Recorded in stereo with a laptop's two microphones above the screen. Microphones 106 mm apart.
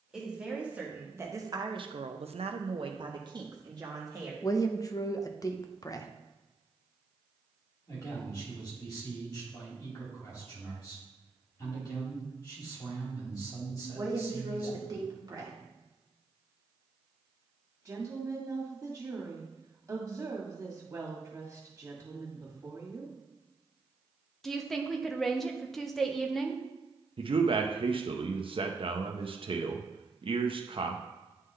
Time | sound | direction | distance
0.1 | a woman speaking | 5° right (ahead or behind) | 1.5 m
4.4 | a woman speaking | 35° left (ahead or behind) | 0.7 m
7.9 | a man speaking | 35° left (ahead or behind) | 3 m
13.9 | a woman speaking | 35° right (ahead or behind) | 1.4 m
17.9 | a woman speaking | 25° right (ahead or behind) | 2 m
24.4 | a woman speaking | centre (ahead or behind) | 0.6 m
27.2 | a man speaking | 55° right (ahead or behind) | 0.7 m